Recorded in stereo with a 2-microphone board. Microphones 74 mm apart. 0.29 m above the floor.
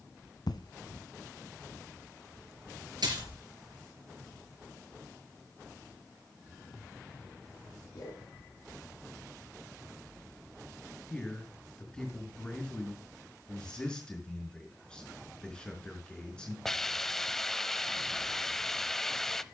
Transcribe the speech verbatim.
Here, the people bravely resisted the invaders. They shut their gates and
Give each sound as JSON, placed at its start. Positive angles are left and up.
{"t": 0.5, "sound": "an explosion", "side_deg": 70, "distance_m": 0.8}
{"t": 3.0, "sound": "a splash", "side_deg": -75, "distance_m": 5.0}
{"t": 7.9, "sound": "a whoosh", "side_deg": 60, "distance_m": 5.0}
{"t": 11.1, "sound": "a man speaking", "side_deg": 10, "distance_m": 5.0}
{"t": 16.6, "sound": "a hiss", "side_deg": 5, "distance_m": 0.6}